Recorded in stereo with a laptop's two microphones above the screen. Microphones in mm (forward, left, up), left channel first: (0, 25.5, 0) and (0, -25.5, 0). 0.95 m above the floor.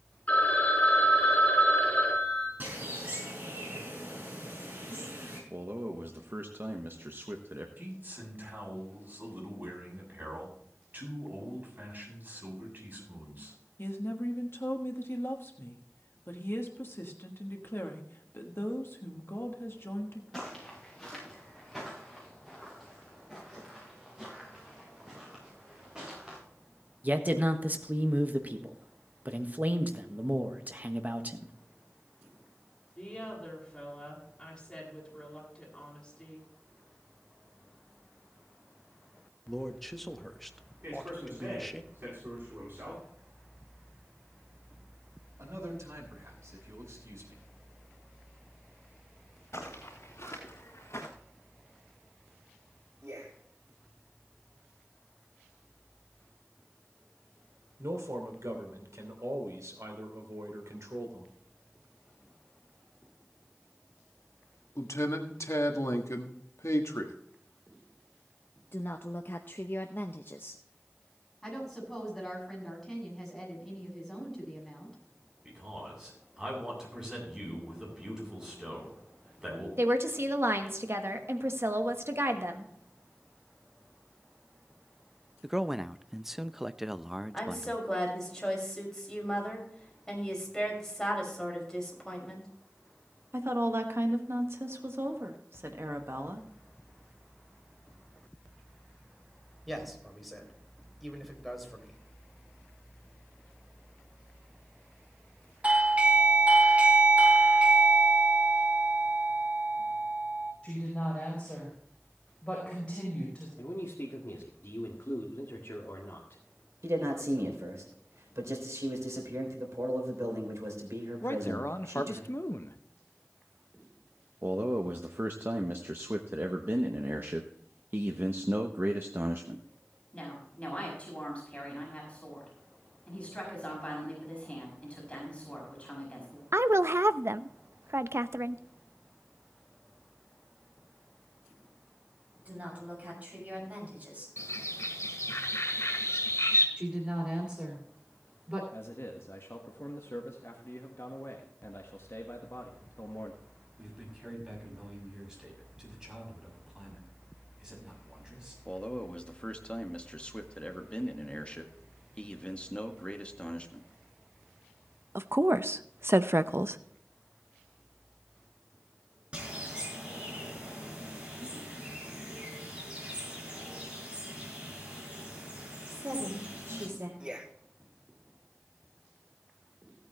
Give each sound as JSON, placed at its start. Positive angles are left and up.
{"t": 0.3, "sound": "a phone ringing", "side_deg": 25, "distance_m": 5.5}
{"t": 2.6, "sound": "a bird", "side_deg": -40, "distance_m": 6.0}
{"t": 5.5, "sound": "a man speaking", "side_deg": -50, "distance_m": 1.2}
{"t": 7.8, "sound": "a man speaking", "side_deg": -40, "distance_m": 7.5}
{"t": 13.8, "sound": "a woman speaking", "side_deg": 55, "distance_m": 1.3}
{"t": 20.3, "sound": "footsteps", "side_deg": 5, "distance_m": 7.0}
{"t": 27.0, "sound": "a man speaking", "side_deg": -35, "distance_m": 1.4}
{"t": 33.0, "sound": "a woman speaking", "side_deg": 15, "distance_m": 7.5}
{"t": 39.5, "sound": "a man speaking", "side_deg": 5, "distance_m": 1.3}
{"t": 40.8, "sound": "a man speaking", "side_deg": -40, "distance_m": 7.5}
{"t": 45.4, "sound": "a man speaking", "side_deg": -75, "distance_m": 5.0}
{"t": 49.5, "sound": "footsteps", "side_deg": 65, "distance_m": 4.0}
{"t": 53.0, "sound": "a man speaking", "side_deg": -75, "distance_m": 2.0}
{"t": 57.8, "sound": "a man speaking", "side_deg": -80, "distance_m": 2.5}
{"t": 64.8, "sound": "a man speaking", "side_deg": 75, "distance_m": 1.5}
{"t": 68.7, "sound": "a woman speaking", "side_deg": 45, "distance_m": 0.7}
{"t": 71.4, "sound": "a woman speaking", "side_deg": 5, "distance_m": 7.0}
{"t": 75.5, "sound": "a man speaking", "side_deg": -10, "distance_m": 8.5}
{"t": 79.8, "sound": "a woman speaking", "side_deg": -55, "distance_m": 1.3}
{"t": 85.4, "sound": "a man speaking", "side_deg": -5, "distance_m": 0.6}
{"t": 87.3, "sound": "a woman speaking", "side_deg": 10, "distance_m": 5.5}
{"t": 93.3, "sound": "a woman speaking", "side_deg": -55, "distance_m": 1.7}
{"t": 99.7, "sound": "a man speaking", "side_deg": 0, "distance_m": 3.5}
{"t": 105.6, "sound": "a doorbell", "side_deg": -25, "distance_m": 1.0}
{"t": 110.6, "sound": "a woman speaking", "side_deg": 20, "distance_m": 5.0}
{"t": 113.6, "sound": "a man speaking", "side_deg": 55, "distance_m": 1.9}
{"t": 116.8, "sound": "a man speaking", "side_deg": -75, "distance_m": 3.0}
{"t": 121.2, "sound": "a man speaking", "side_deg": 55, "distance_m": 0.8}
{"t": 124.4, "sound": "a man speaking", "side_deg": -50, "distance_m": 0.7}
{"t": 130.1, "sound": "a woman speaking", "side_deg": 25, "distance_m": 5.5}
{"t": 136.5, "sound": "a woman speaking", "side_deg": -60, "distance_m": 0.6}
{"t": 142.4, "sound": "a woman speaking", "side_deg": -35, "distance_m": 7.0}
{"t": 144.4, "sound": "a bird", "side_deg": 70, "distance_m": 2.0}
{"t": 146.8, "sound": "a woman speaking", "side_deg": -20, "distance_m": 2.0}
{"t": 148.7, "sound": "a man speaking", "side_deg": 60, "distance_m": 1.4}
{"t": 153.8, "sound": "a man speaking", "side_deg": -15, "distance_m": 6.5}
{"t": 158.7, "sound": "a man speaking", "side_deg": 20, "distance_m": 1.7}
{"t": 165.2, "sound": "a woman speaking", "side_deg": -55, "distance_m": 0.6}
{"t": 169.3, "sound": "a bird", "side_deg": -25, "distance_m": 5.5}
{"t": 175.9, "sound": "a woman speaking", "side_deg": -55, "distance_m": 2.5}
{"t": 177.2, "sound": "a man speaking", "side_deg": -20, "distance_m": 0.9}